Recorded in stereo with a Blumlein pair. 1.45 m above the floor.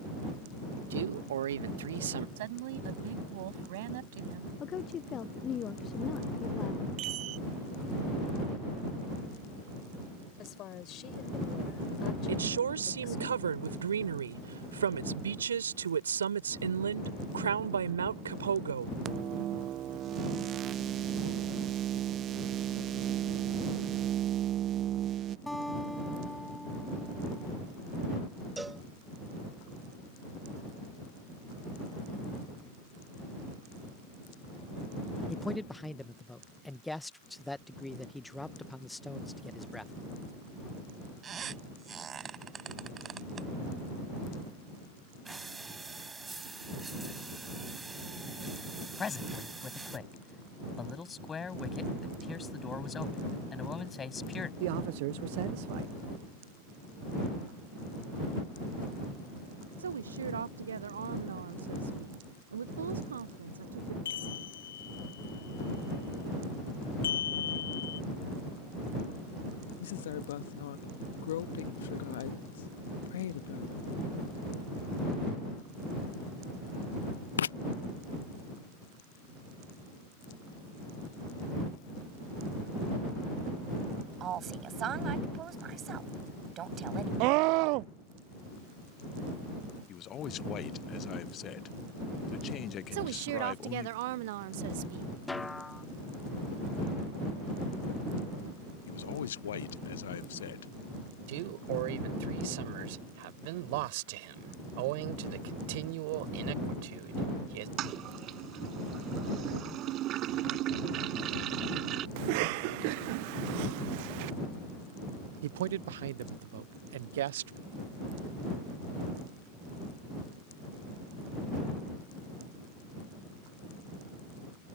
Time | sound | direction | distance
0.9 | a man speaking | 60° right | ?
2.4 | a woman speaking | 50° right | ?
4.6 | a woman speaking | 25° left | ?
7.0 | a chime | 40° right | ?
10.4 | a woman speaking | 35° left | ?
12.3 | a woman speaking | 70° right | ?
19.1 | a microwave | 30° right | ?
25.5 | a guitar | straight ahead | ?
28.6 | a cowbell | 10° right | ?
35.3 | a man speaking | 5° left | ?
41.2 | a squeak | 25° right | ?
45.2 | breathing | 10° right | ?
49.0 | a man speaking | 20° left | ?
54.6 | a man speaking | 50° right | ?
59.8 | a woman speaking | 70° right | ?
64.0 | a chime | 65° left | ?
69.8 | a woman speaking | 60° left | ?
77.4 | writing | 70° left | ?
84.2 | a woman speaking | 30° right | ?
87.2 | a scream | 45° right | ?
89.9 | a man speaking | 30° left | ?
92.9 | a woman speaking | 50° right | ?
95.3 | a snare drum | 10° left | ?
98.9 | a man speaking | 60° left | ?
101.3 | a man speaking | 50° right | ?
107.8 | a toilet flushing | 35° right | ?
112.2 | a cough | 45° right | ?
115.4 | a man speaking | 60° right | ?